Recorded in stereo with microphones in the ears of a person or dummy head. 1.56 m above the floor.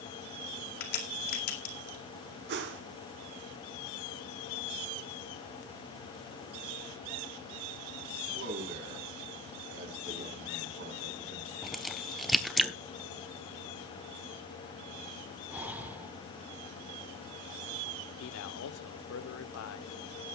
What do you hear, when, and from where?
0.8 s a crack: 55° left (ahead or behind), 2 m
2.5 s a whoosh: 50° right (ahead or behind), 1.0 m
8.3 s a man speaking: 70° right (ahead or behind), 6.5 m
11.6 s a crack: 5° right (ahead or behind), 0.8 m
15.5 s breathing: 15° right (ahead or behind), 0.6 m
18.2 s a man speaking: 75° left (ahead or behind), 0.8 m